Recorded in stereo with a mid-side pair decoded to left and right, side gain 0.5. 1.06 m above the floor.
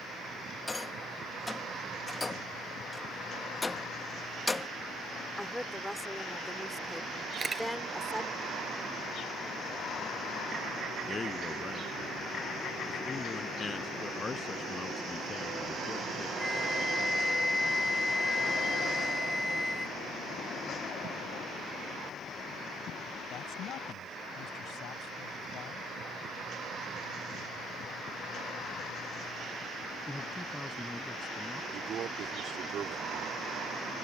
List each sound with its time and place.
0.7 s a rattle: 20° left
5.4 s a woman speaking: 5° left
7.3 s a camera shutter: 30° right
11.1 s a man speaking: 30° left
16.4 s a flute: 10° left
23.3 s a man speaking: 65° left
30.1 s a man speaking: 5° left
31.7 s a man speaking: 55° right